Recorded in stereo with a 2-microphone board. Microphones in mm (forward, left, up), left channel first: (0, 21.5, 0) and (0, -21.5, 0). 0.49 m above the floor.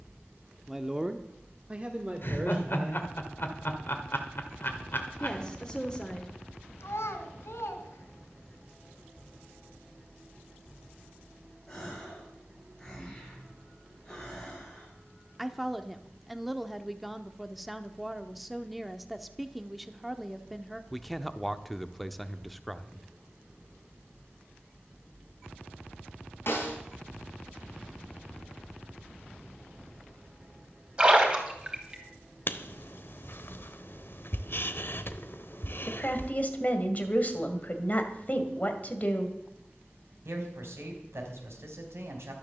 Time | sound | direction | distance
0.7 | a man speaking | 5° right (ahead or behind) | 0.9 m
2.2 | laughter | 55° left (ahead or behind) | 1.9 m
5.2 | a woman speaking | 15° left (ahead or behind) | 1.7 m
6.8 | a child speaking | 75° left (ahead or behind) | 2.5 m
11.7 | a gasp | 10° left (ahead or behind) | 5.5 m
15.4 | a woman speaking | centre (ahead or behind) | 0.8 m
20.9 | a man speaking | 5° left (ahead or behind) | 0.7 m
26.5 | a snare drum | 50° left (ahead or behind) | 4.5 m
31.0 | a splash | 25° right (ahead or behind) | 3 m
32.5 | writing | 55° left (ahead or behind) | 0.8 m
35.9 | a woman speaking | 35° left (ahead or behind) | 2 m
40.2 | a man speaking | 75° right (ahead or behind) | 3.5 m